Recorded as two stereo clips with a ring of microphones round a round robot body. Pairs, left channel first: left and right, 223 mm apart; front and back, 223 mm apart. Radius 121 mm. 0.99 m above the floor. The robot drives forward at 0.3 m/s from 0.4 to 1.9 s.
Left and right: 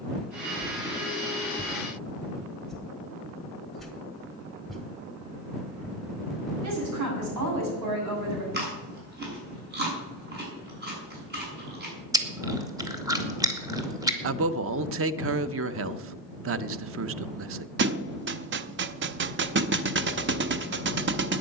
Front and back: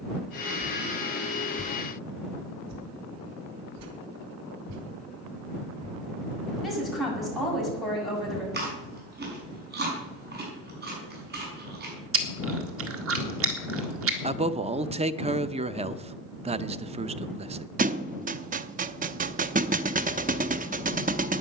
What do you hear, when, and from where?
0.6 s a whoosh: straight behind, 1.9 m
6.6 s a woman speaking: 90° right, 7.5 m
8.5 s chewing: 135° right, 6.5 m
12.1 s chewing: 165° right, 2 m
14.2 s a man speaking: 115° right, 0.6 m
17.8 s a thud: 125° right, 0.7 m